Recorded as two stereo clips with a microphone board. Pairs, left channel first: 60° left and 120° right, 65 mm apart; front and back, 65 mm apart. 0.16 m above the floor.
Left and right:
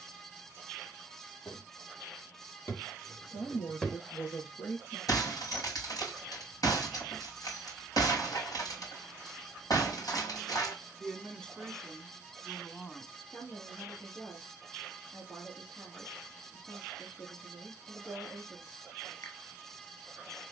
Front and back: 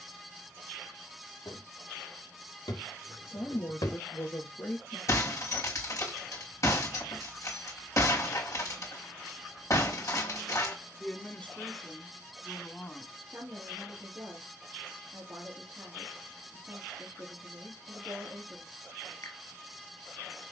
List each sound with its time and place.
1.4 s footsteps: 20° left, 3.5 m; by 4.0 s 15° right, 1.8 m
3.3 s a woman speaking: 40° left, 3.5 m
5.1 s breaking glass: 40° left, 5 m
11.0 s a woman speaking: straight ahead, 1.1 m
13.3 s a woman speaking: 125° left, 3 m
19.2 s a finger snap: 25° left, 2 m